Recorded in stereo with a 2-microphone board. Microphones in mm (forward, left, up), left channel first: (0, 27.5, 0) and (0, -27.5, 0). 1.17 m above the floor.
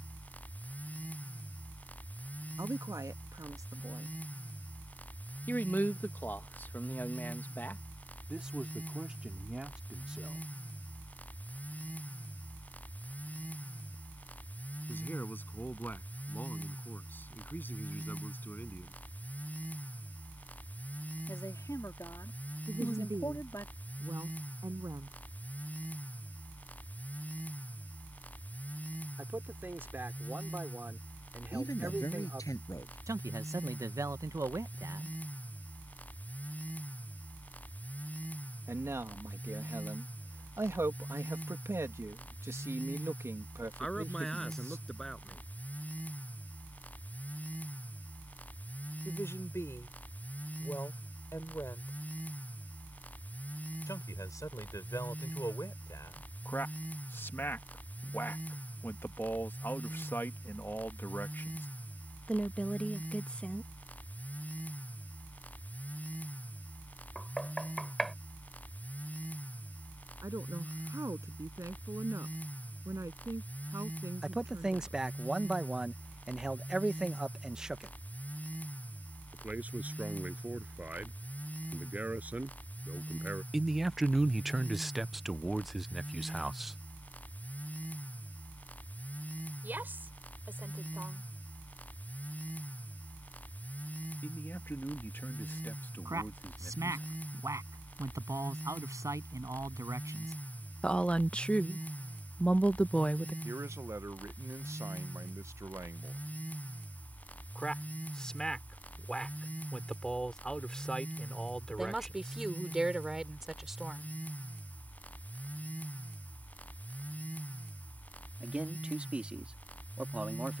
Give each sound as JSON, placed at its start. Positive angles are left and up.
{"t": 2.6, "sound": "a woman speaking", "side_deg": -80}
{"t": 5.5, "sound": "a man speaking", "side_deg": 35}
{"t": 8.3, "sound": "a man speaking", "side_deg": -15}
{"t": 14.9, "sound": "a man speaking", "side_deg": 35}
{"t": 21.3, "sound": "a woman speaking", "side_deg": 70}
{"t": 22.7, "sound": "a woman speaking", "side_deg": -85}
{"t": 29.2, "sound": "a man speaking", "side_deg": -40}
{"t": 31.5, "sound": "a man speaking", "side_deg": 85}
{"t": 33.1, "sound": "a man speaking", "side_deg": -65}
{"t": 38.7, "sound": "a man speaking", "side_deg": -55}
{"t": 43.8, "sound": "a man speaking", "side_deg": 10}
{"t": 49.0, "sound": "a woman speaking", "side_deg": 50}
{"t": 53.9, "sound": "a man speaking", "side_deg": 80}
{"t": 56.5, "sound": "a man speaking", "side_deg": 40}
{"t": 62.3, "sound": "a woman speaking", "side_deg": 20}
{"t": 67.2, "sound": "knocking", "side_deg": 5}
{"t": 70.2, "sound": "a woman speaking", "side_deg": -65}
{"t": 74.2, "sound": "a man speaking", "side_deg": -10}
{"t": 79.3, "sound": "a man speaking", "side_deg": -25}
{"t": 83.5, "sound": "a man speaking", "side_deg": 0}
{"t": 89.6, "sound": "a woman speaking", "side_deg": -35}
{"t": 94.2, "sound": "a man speaking", "side_deg": 40}
{"t": 96.0, "sound": "a man speaking", "side_deg": -70}
{"t": 100.8, "sound": "a woman speaking", "side_deg": 20}
{"t": 103.4, "sound": "a man speaking", "side_deg": -55}
{"t": 107.5, "sound": "a man speaking", "side_deg": 15}
{"t": 111.7, "sound": "a woman speaking", "side_deg": -5}
{"t": 118.4, "sound": "a man speaking", "side_deg": -20}